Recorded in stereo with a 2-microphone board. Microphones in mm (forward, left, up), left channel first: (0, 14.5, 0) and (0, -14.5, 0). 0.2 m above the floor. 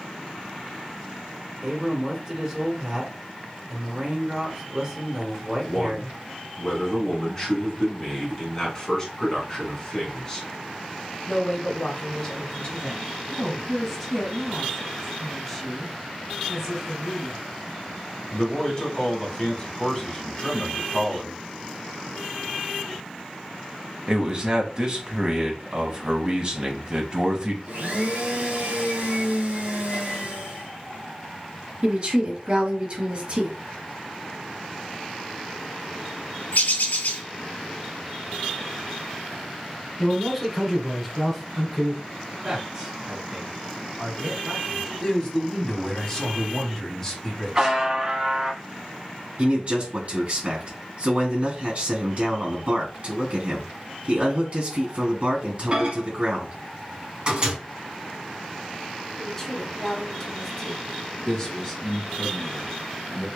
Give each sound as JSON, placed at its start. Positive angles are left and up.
{"t": 1.6, "sound": "a man speaking", "side_deg": -20, "distance_m": 2.5}
{"t": 5.6, "sound": "a man speaking", "side_deg": 20, "distance_m": 2.0}
{"t": 11.3, "sound": "a woman speaking", "side_deg": 30, "distance_m": 1.7}
{"t": 13.3, "sound": "a woman speaking", "side_deg": 10, "distance_m": 1.2}
{"t": 18.3, "sound": "a man speaking", "side_deg": 30, "distance_m": 1.3}
{"t": 24.1, "sound": "a man speaking", "side_deg": -30, "distance_m": 1.1}
{"t": 27.7, "sound": "a blender", "side_deg": -55, "distance_m": 1.4}
{"t": 31.8, "sound": "a woman speaking", "side_deg": -40, "distance_m": 1.5}
{"t": 36.5, "sound": "a bird", "side_deg": 75, "distance_m": 0.9}
{"t": 40.0, "sound": "a man speaking", "side_deg": -5, "distance_m": 1.1}
{"t": 42.4, "sound": "a man speaking", "side_deg": -15, "distance_m": 2.0}
{"t": 45.0, "sound": "a man speaking", "side_deg": 20, "distance_m": 1.8}
{"t": 47.5, "sound": "a buzzer", "side_deg": -20, "distance_m": 1.7}
{"t": 49.4, "sound": "a man speaking", "side_deg": -45, "distance_m": 2.0}
{"t": 55.7, "sound": "a microwave", "side_deg": -30, "distance_m": 1.8}
{"t": 59.2, "sound": "a woman speaking", "side_deg": 15, "distance_m": 1.1}
{"t": 61.3, "sound": "a man speaking", "side_deg": 15, "distance_m": 1.2}